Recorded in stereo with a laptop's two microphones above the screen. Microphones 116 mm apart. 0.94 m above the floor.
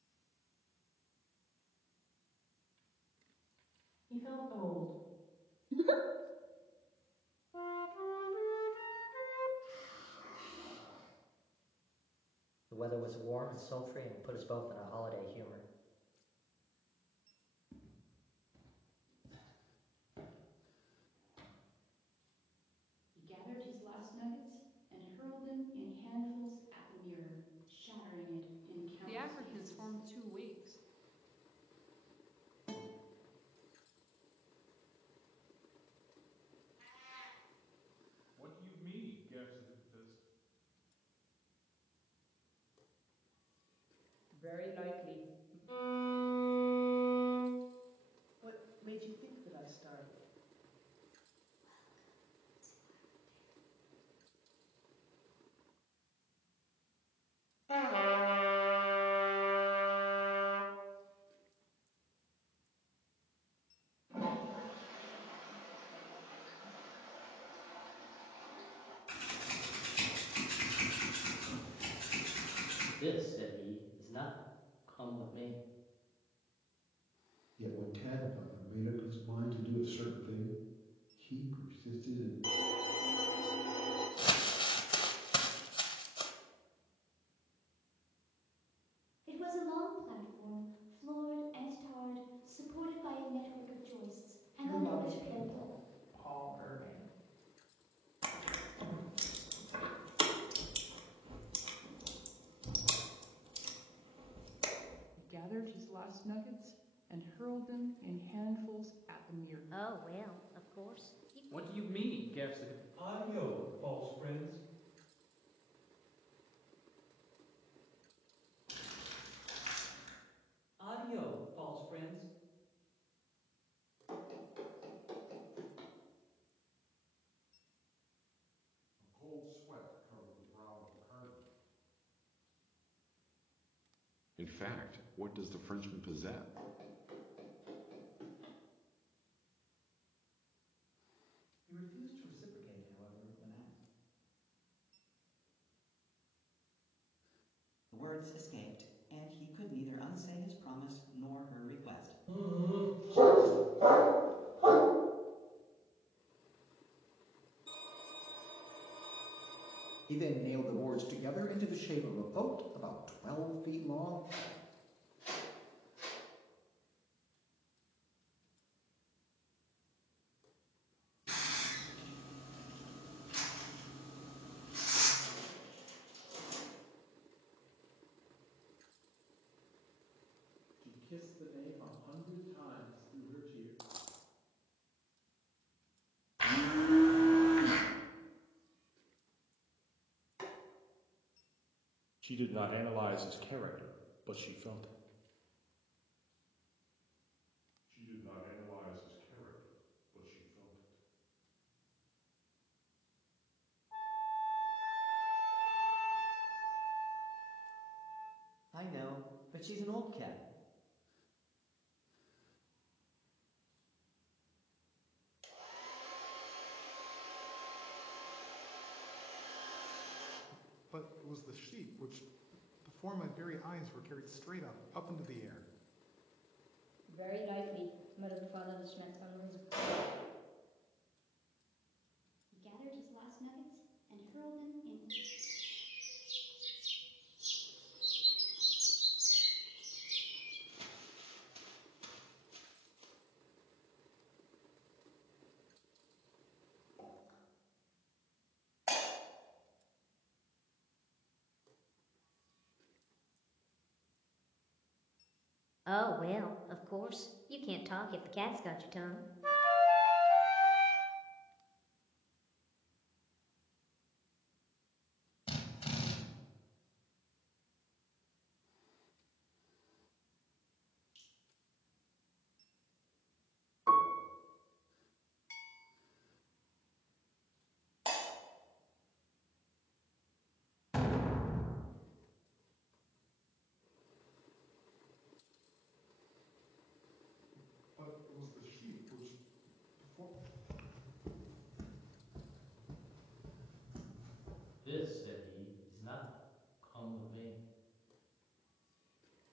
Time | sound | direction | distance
4.1 | a woman speaking | 25° left (ahead or behind) | 2 m
5.7 | a giggle | 60° right (ahead or behind) | 0.6 m
7.5 | a flute | 35° left (ahead or behind) | 0.6 m
9.6 | a hiss | 65° right (ahead or behind) | 3.5 m
12.7 | a man speaking | 20° left (ahead or behind) | 0.8 m
17.7 | footsteps | 5° right (ahead or behind) | 1.1 m
23.1 | a woman speaking | 50° right (ahead or behind) | 2.5 m
29.1 | a woman speaking | 5° right (ahead or behind) | 0.7 m
32.7 | a guitar | 10° left (ahead or behind) | 0.9 m
36.8 | a cat meowing | 65° right (ahead or behind) | 3.5 m
38.4 | a man speaking | 20° right (ahead or behind) | 1.3 m
44.3 | a woman speaking | 10° right (ahead or behind) | 1.1 m
45.7 | a violin | 35° left (ahead or behind) | 1.2 m
48.4 | a woman speaking | 45° right (ahead or behind) | 1.3 m
51.6 | whispering | 30° left (ahead or behind) | 1.5 m
57.7 | a trumpet | 60° left (ahead or behind) | 1.0 m
64.1 | a toilet flushing | 35° right (ahead or behind) | 4 m
69.1 | scissors | 55° right (ahead or behind) | 3 m
73.0 | a man speaking | 35° left (ahead or behind) | 0.8 m
77.6 | a man speaking | 60° right (ahead or behind) | 1.7 m
82.4 | a violin | 45° left (ahead or behind) | 1.0 m
84.2 | crumpling | 40° left (ahead or behind) | 0.7 m
89.3 | a woman speaking | 70° right (ahead or behind) | 2.5 m
94.6 | a woman speaking | 35° left (ahead or behind) | 2.5 m
98.2 | crushing | 50° right (ahead or behind) | 0.9 m
105.2 | a woman speaking | 25° right (ahead or behind) | 1.0 m
109.7 | a woman speaking | 10° left (ahead or behind) | 0.7 m
111.5 | a man speaking | 10° left (ahead or behind) | 0.7 m
113.0 | a man speaking | 75° right (ahead or behind) | 3 m
118.7 | crumpling | 75° right (ahead or behind) | 2.5 m
120.8 | a man speaking | 60° right (ahead or behind) | 3.5 m
124.1 | running footsteps | 55° right (ahead or behind) | 2.5 m
129.0 | a man speaking | 75° right (ahead or behind) | 4 m
134.4 | a man speaking | 15° right (ahead or behind) | 0.6 m
136.6 | running footsteps | 35° right (ahead or behind) | 3 m
141.7 | a man speaking | 15° right (ahead or behind) | 3 m
147.9 | a man speaking | 60° left (ahead or behind) | 1.1 m
152.3 | a dog barking | 65° right (ahead or behind) | 1.4 m
157.7 | a violin | 45° right (ahead or behind) | 1.2 m
160.1 | a man speaking | 35° left (ahead or behind) | 0.6 m
164.3 | a whoosh | 15° left (ahead or behind) | 1.7 m
171.3 | a hiss | 55° right (ahead or behind) | 3 m
175.2 | a cupboard door | 65° right (ahead or behind) | 1.5 m
180.8 | a man speaking | 55° right (ahead or behind) | 1.3 m
183.8 | a dropped coin | 50° right (ahead or behind) | 0.5 m
186.4 | a blender | 55° right (ahead or behind) | 1.9 m
190.4 | boiling | 35° right (ahead or behind) | 3.5 m
192.2 | a man speaking | 50° right (ahead or behind) | 0.7 m
197.9 | a man speaking | 30° right (ahead or behind) | 1.9 m
203.9 | a flute | 5° right (ahead or behind) | 2 m
208.7 | a man speaking | 30° right (ahead or behind) | 0.8 m
215.4 | a hair dryer | 60° right (ahead or behind) | 1.1 m
220.5 | a man speaking | 10° left (ahead or behind) | 0.6 m
227.1 | a woman speaking | 55° right (ahead or behind) | 1.1 m
229.7 | a gunshot | 30° left (ahead or behind) | 2 m
232.5 | a woman speaking | 70° right (ahead or behind) | 1.4 m
235.1 | a bird | 80° right | 1.0 m
240.7 | crumpling | 55° right (ahead or behind) | 1.1 m
247.0 | dripping | 25° left (ahead or behind) | 1.5 m
248.9 | breaking glass | 25° right (ahead or behind) | 3 m
255.9 | a woman speaking | 5° right (ahead or behind) | 0.9 m
259.4 | a flute | centre (ahead or behind) | 0.9 m
265.5 | a drill | 50° left (ahead or behind) | 0.9 m
271.1 | dripping | 70° right (ahead or behind) | 3.5 m
273.9 | a piano | 35° right (ahead or behind) | 1.0 m
275.5 | a bell | 25° left (ahead or behind) | 0.9 m
278.1 | breaking glass | 50° right (ahead or behind) | 1.9 m
280.9 | an explosion | centre (ahead or behind) | 1.1 m
287.5 | a man speaking | 65° right (ahead or behind) | 3 m
290.3 | footsteps | 5° left (ahead or behind) | 1.0 m
294.9 | a man speaking | 40° left (ahead or behind) | 2.5 m